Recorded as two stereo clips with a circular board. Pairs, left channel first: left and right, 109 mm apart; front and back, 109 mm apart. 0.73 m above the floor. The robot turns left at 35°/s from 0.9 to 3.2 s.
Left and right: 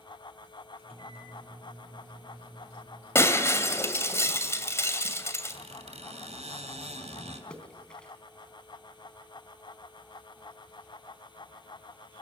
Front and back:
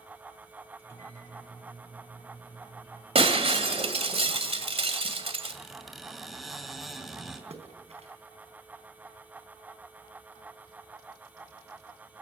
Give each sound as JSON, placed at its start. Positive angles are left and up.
{"t": 0.8, "sound": "a microwave", "azimuth_deg": -65, "distance_m": 6.0}
{"t": 3.1, "sound": "breaking glass", "azimuth_deg": 155, "distance_m": 2.0}
{"t": 5.5, "sound": "a squeak", "azimuth_deg": -90, "distance_m": 2.5}
{"t": 7.5, "sound": "a splash", "azimuth_deg": 170, "distance_m": 3.5}